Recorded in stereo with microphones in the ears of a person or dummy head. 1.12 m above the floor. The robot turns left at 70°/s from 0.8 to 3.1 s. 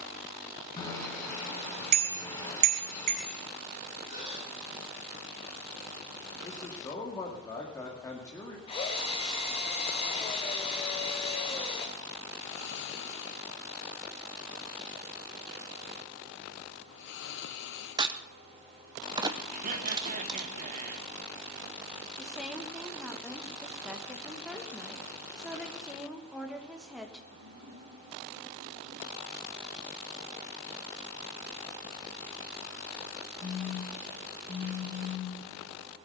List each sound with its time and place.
0.8 s a bicycle bell: 30° left (ahead or behind), 5 m; by 3.2 s 50° right (ahead or behind), 5 m
4.1 s a gasp: 30° right (ahead or behind), 6.5 m
6.4 s a man speaking: 15° left (ahead or behind), 2 m
8.7 s a drill: 30° left (ahead or behind), 2.5 m
12.4 s snoring: 75° left (ahead or behind), 1.0 m
18.0 s a crack: 15° right (ahead or behind), 0.7 m
19.5 s laughter: 50° right (ahead or behind), 2 m
22.2 s a woman speaking: 5° right (ahead or behind), 1.4 m
27.3 s a splash: 50° right (ahead or behind), 4 m
33.4 s a phone buzzing: centre (ahead or behind), 7.5 m